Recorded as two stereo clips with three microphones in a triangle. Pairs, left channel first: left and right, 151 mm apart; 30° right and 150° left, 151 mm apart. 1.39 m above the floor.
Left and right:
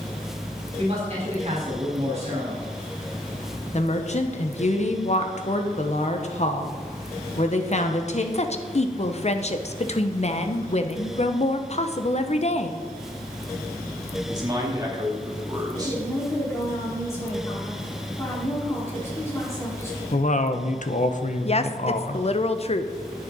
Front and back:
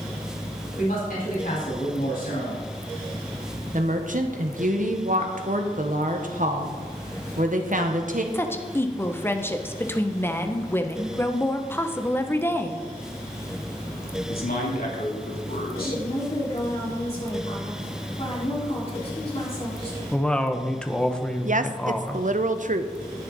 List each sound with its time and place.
0.8 s a man speaking: 45° right, 4.5 m
3.7 s a woman speaking: 125° left, 1.2 m
8.3 s a woman speaking: 45° left, 0.8 m
14.3 s a man speaking: 25° right, 2.5 m
15.7 s a woman speaking: 20° left, 4.5 m
20.1 s a woman speaking: 55° left, 0.8 m
21.4 s a woman speaking: 130° left, 0.6 m